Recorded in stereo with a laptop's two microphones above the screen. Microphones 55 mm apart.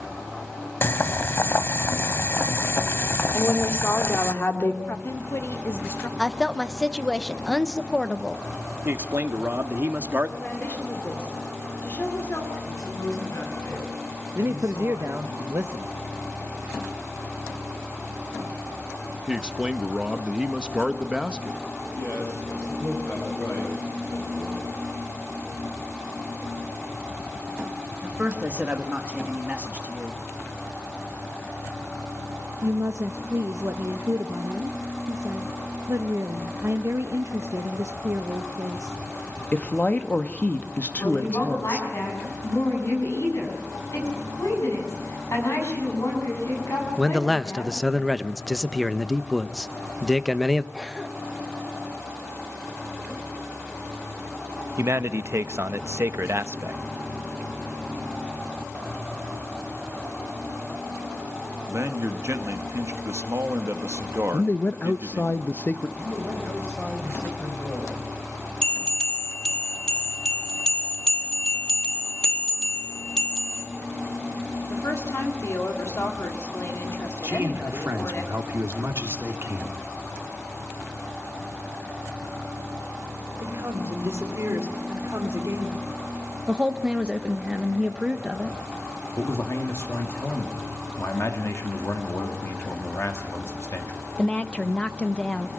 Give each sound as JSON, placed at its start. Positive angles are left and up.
{"t": 0.8, "sound": "boiling", "side_deg": 45, "distance_m": 1.1}
{"t": 3.3, "sound": "a woman speaking", "side_deg": 40, "distance_m": 2.5}
{"t": 4.9, "sound": "a woman speaking", "side_deg": 45, "distance_m": 1.0}
{"t": 6.2, "sound": "a woman speaking", "side_deg": 10, "distance_m": 0.9}
{"t": 8.8, "sound": "a man speaking", "side_deg": -40, "distance_m": 1.5}
{"t": 10.4, "sound": "a woman speaking", "side_deg": 40, "distance_m": 2.5}
{"t": 12.6, "sound": "a man speaking", "side_deg": 85, "distance_m": 7.5}
{"t": 14.3, "sound": "a man speaking", "side_deg": -45, "distance_m": 0.8}
{"t": 19.3, "sound": "a man speaking", "side_deg": -15, "distance_m": 0.7}
{"t": 21.9, "sound": "a man speaking", "side_deg": 55, "distance_m": 9.5}
{"t": 28.0, "sound": "a man speaking", "side_deg": -30, "distance_m": 1.3}
{"t": 32.6, "sound": "a woman speaking", "side_deg": -55, "distance_m": 0.9}
{"t": 39.5, "sound": "a woman speaking", "side_deg": 25, "distance_m": 0.9}
{"t": 41.0, "sound": "a woman speaking", "side_deg": 55, "distance_m": 6.5}
{"t": 47.0, "sound": "a man speaking", "side_deg": 0, "distance_m": 0.6}
{"t": 50.7, "sound": "a cough", "side_deg": -15, "distance_m": 1.1}
{"t": 54.8, "sound": "a man speaking", "side_deg": -50, "distance_m": 0.8}
{"t": 61.7, "sound": "a man speaking", "side_deg": -50, "distance_m": 1.5}
{"t": 64.3, "sound": "a man speaking", "side_deg": 35, "distance_m": 0.7}
{"t": 66.0, "sound": "a man speaking", "side_deg": 40, "distance_m": 5.0}
{"t": 68.6, "sound": "a bell", "side_deg": 10, "distance_m": 1.8}
{"t": 74.7, "sound": "a woman speaking", "side_deg": 50, "distance_m": 2.5}
{"t": 77.2, "sound": "a man speaking", "side_deg": -50, "distance_m": 3.0}
{"t": 83.4, "sound": "a woman speaking", "side_deg": -55, "distance_m": 3.0}
{"t": 86.5, "sound": "a woman speaking", "side_deg": -15, "distance_m": 1.0}
{"t": 89.2, "sound": "a man speaking", "side_deg": 50, "distance_m": 1.5}
{"t": 94.2, "sound": "a woman speaking", "side_deg": 20, "distance_m": 0.9}